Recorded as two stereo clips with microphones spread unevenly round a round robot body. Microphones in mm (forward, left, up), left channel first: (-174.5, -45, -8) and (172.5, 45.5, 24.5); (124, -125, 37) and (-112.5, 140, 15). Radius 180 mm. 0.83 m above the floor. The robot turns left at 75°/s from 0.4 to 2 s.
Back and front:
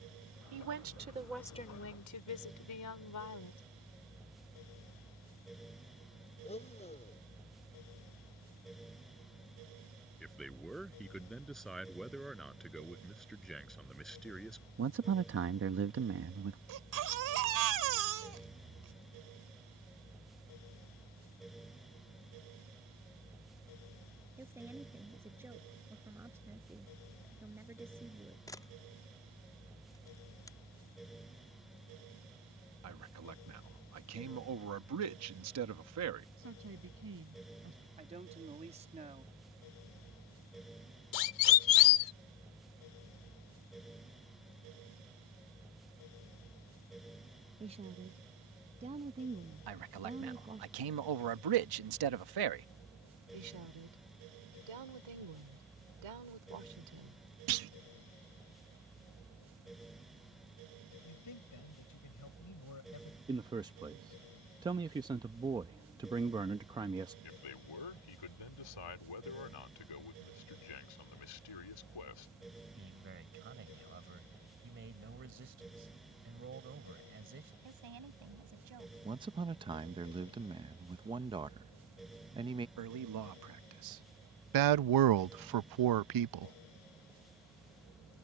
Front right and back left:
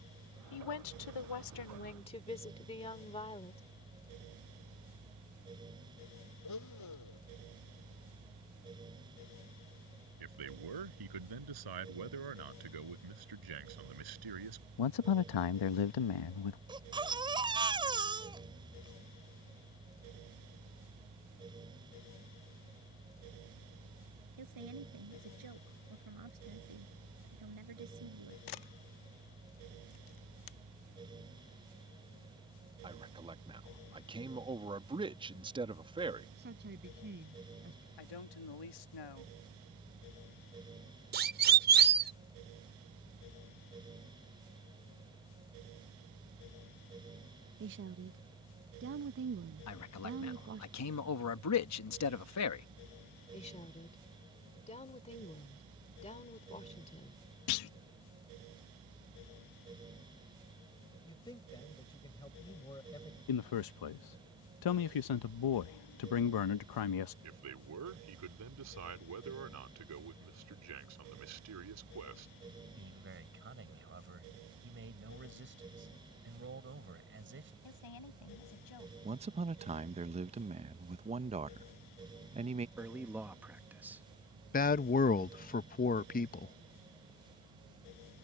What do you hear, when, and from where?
0.5 s a woman speaking: 10° right; by 3.6 s 125° right
6.4 s a blender: 90° right
10.2 s a man speaking: 105° left
14.8 s a man speaking: 45° right
16.7 s a baby crying: 55° left
24.4 s a woman speaking: 100° left
28.5 s a camera shutter: 85° right
32.8 s a man speaking: 60° left
36.4 s a woman speaking: 70° left
38.0 s a man speaking: 60° right
41.1 s a siren: 165° right
47.6 s a woman speaking: 90° left
49.7 s a man speaking: 5° right
53.3 s a woman speaking: 25° left
57.5 s a clunk: 20° right
61.0 s a man speaking: 125° right
63.3 s a man speaking: 65° right
67.2 s a man speaking: 175° left
72.8 s a man speaking: 75° left
77.6 s a woman speaking: 20° right
79.0 s a man speaking: 90° left
82.8 s a man speaking: 50° left
84.5 s a man speaking: 15° left